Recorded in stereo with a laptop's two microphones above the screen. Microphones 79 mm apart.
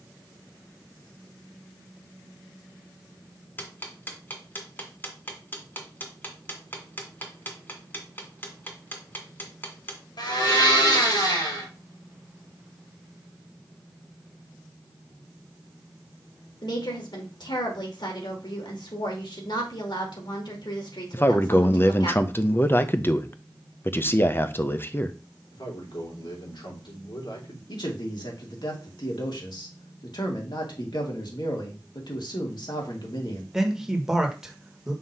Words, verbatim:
The Major has been terribly excited over you and swore you should not be allowed to wander through the streets. If I were to go and live in Trumpeton Wood, I could do it. But you see, I have to live here. If I were to go and live in Trumpeton Wood, I could... Each of these, after the death of Theodosius, determined not to be governors merely, but to assume sovereign dominion. Then he barked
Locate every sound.
3.6 s ticking: 25° left (ahead or behind), 2.0 m
10.2 s a blender: 85° left, 3.5 m
16.6 s a woman speaking: 80° left, 2 m
21.1 s a man speaking: 30° left (ahead or behind), 0.7 m
25.5 s a man speaking: 85° left, 3 m
27.7 s a man speaking: 70° left (ahead or behind), 2 m
33.5 s a man speaking: 5° right (ahead or behind), 1.8 m